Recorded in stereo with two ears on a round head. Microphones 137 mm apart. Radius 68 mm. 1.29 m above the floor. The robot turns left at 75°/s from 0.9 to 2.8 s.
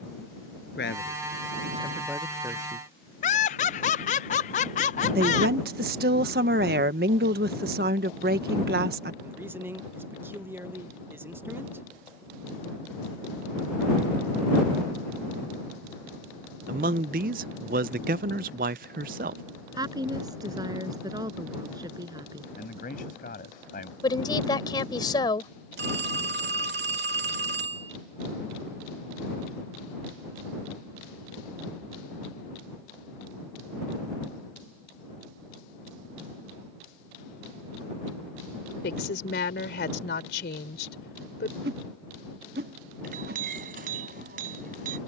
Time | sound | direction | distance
0.8 | a man speaking | 80° left | ?
3.2 | laughter | 55° left (ahead or behind) | ?
5.2 | a woman speaking | 75° right (ahead or behind) | ?
9.2 | a man speaking | 15° right (ahead or behind) | ?
16.7 | a man speaking | 65° right (ahead or behind) | ?
19.8 | a woman speaking | 25° right (ahead or behind) | ?
22.5 | a man speaking | 60° left (ahead or behind) | ?
24.0 | a woman speaking | 30° left (ahead or behind) | ?
25.8 | a phone ringing | 80° right | ?
38.8 | a woman speaking | 80° left | ?
41.6 | a whoosh | 80° right | ?
43.0 | a clink | 65° right (ahead or behind) | ?